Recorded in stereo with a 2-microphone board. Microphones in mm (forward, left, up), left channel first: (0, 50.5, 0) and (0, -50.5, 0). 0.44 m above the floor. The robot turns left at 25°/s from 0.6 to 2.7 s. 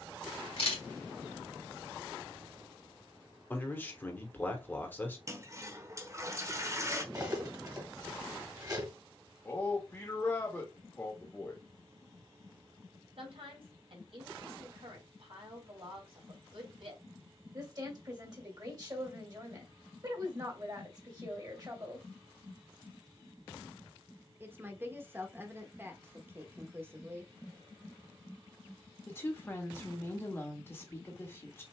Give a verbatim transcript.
Under his stringy black locks, I... Oh, Peter Rabbit, called the boy. Sometimes an increasing current piled the logs up a good bit. This dance presented a great show of enjoyment, but it was not without its peculiar troubles. It's my biggest self-evident fact, said Kate conclusively. The two friends remained alone to speak of the future.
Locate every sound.
0.6 s a camera shutter: 65° left (ahead or behind), 2 m
3.5 s a man speaking: 20° left (ahead or behind), 1.1 m
5.3 s a toilet flushing: 30° right (ahead or behind), 0.7 m
7.1 s cutlery clinking: 40° right (ahead or behind), 1.5 m
9.4 s a man speaking: 20° left (ahead or behind), 1.1 m
13.2 s a woman speaking: 65° right (ahead or behind), 2.0 m
17.5 s a woman speaking: 40° right (ahead or behind), 2.0 m
24.4 s a woman speaking: 25° right (ahead or behind), 0.8 m
29.1 s a woman speaking: 20° left (ahead or behind), 1.1 m